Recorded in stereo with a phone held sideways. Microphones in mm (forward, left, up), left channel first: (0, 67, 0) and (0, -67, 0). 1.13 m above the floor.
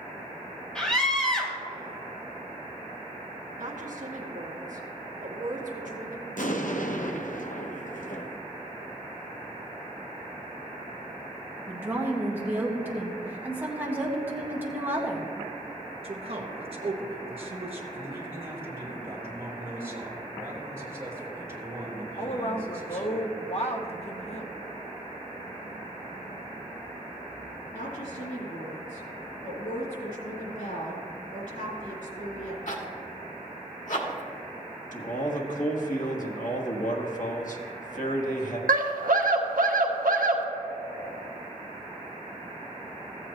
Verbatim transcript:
Not just any words, but words which women the drawing rooms we open to him, and sometimes open to him and to no other. So come, let's open it and see what's in the evening after dinner, Doctor Martineau said, rather unsuccessfully to go on. All around was so wild to keep him. Not just any words, but words which ring a bell or tap the experience. To all the coal fields and all the waterfalls, Faraday had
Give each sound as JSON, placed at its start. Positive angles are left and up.
{"t": 0.8, "sound": "a scream", "side_deg": 5, "distance_m": 4.0}
{"t": 3.6, "sound": "a woman speaking", "side_deg": -65, "distance_m": 1.5}
{"t": 6.4, "sound": "an explosion", "side_deg": 70, "distance_m": 0.8}
{"t": 11.7, "sound": "a woman speaking", "side_deg": -15, "distance_m": 1.5}
{"t": 16.0, "sound": "a man speaking", "side_deg": -45, "distance_m": 1.1}
{"t": 17.9, "sound": "a man speaking", "side_deg": -20, "distance_m": 3.5}
{"t": 22.2, "sound": "a woman speaking", "side_deg": 50, "distance_m": 1.1}
{"t": 27.7, "sound": "a woman speaking", "side_deg": 75, "distance_m": 3.0}
{"t": 32.7, "sound": "a zipper", "side_deg": 65, "distance_m": 1.4}
{"t": 34.9, "sound": "a man speaking", "side_deg": 70, "distance_m": 1.5}
{"t": 38.7, "sound": "a scream", "side_deg": -85, "distance_m": 1.2}